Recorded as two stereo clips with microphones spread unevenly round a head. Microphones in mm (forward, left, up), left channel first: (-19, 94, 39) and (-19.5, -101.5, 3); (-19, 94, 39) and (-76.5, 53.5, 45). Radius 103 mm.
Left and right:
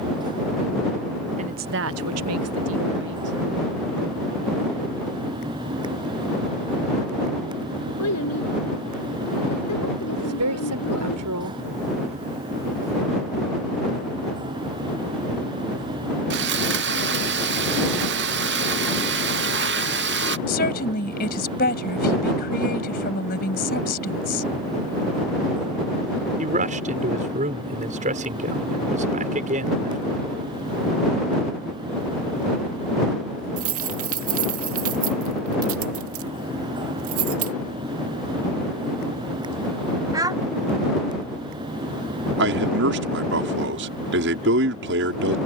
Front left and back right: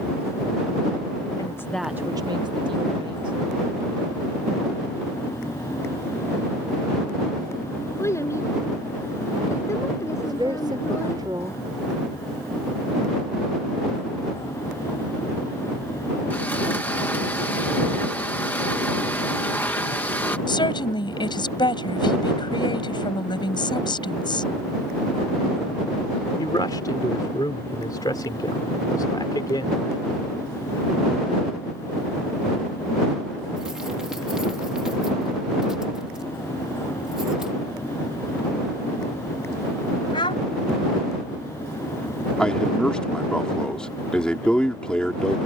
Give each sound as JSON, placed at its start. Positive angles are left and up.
{"t": 1.4, "sound": "a woman speaking", "azimuth_deg": -30}
{"t": 8.0, "sound": "a child speaking", "azimuth_deg": 85}
{"t": 10.2, "sound": "a woman speaking", "azimuth_deg": -85}
{"t": 16.3, "sound": "sawing", "azimuth_deg": -45}
{"t": 20.5, "sound": "a woman speaking", "azimuth_deg": 40}
{"t": 26.4, "sound": "a man speaking", "azimuth_deg": -30}
{"t": 33.6, "sound": "keys jangling", "azimuth_deg": -60}
{"t": 40.1, "sound": "a child speaking", "azimuth_deg": -15}
{"t": 42.4, "sound": "a man speaking", "azimuth_deg": -50}